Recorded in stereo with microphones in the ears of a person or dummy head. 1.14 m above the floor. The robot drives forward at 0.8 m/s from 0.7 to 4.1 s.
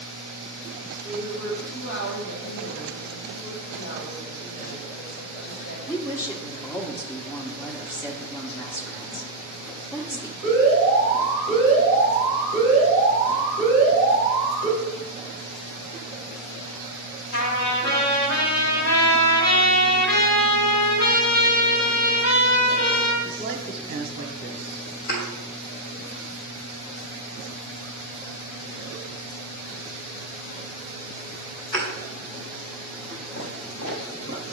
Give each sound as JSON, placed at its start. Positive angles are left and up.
{"t": 1.0, "sound": "a woman speaking", "side_deg": 45, "distance_m": 2.5}
{"t": 5.9, "sound": "a woman speaking", "side_deg": 20, "distance_m": 0.9}
{"t": 10.4, "sound": "an alarm", "side_deg": -10, "distance_m": 3.5}
{"t": 17.3, "sound": "a trumpet", "side_deg": 65, "distance_m": 1.5}
{"t": 23.2, "sound": "a man speaking", "side_deg": -30, "distance_m": 0.7}
{"t": 25.1, "sound": "a thud", "side_deg": 55, "distance_m": 1.5}
{"t": 31.7, "sound": "a thud", "side_deg": 15, "distance_m": 1.3}
{"t": 33.4, "sound": "footsteps", "side_deg": 55, "distance_m": 3.0}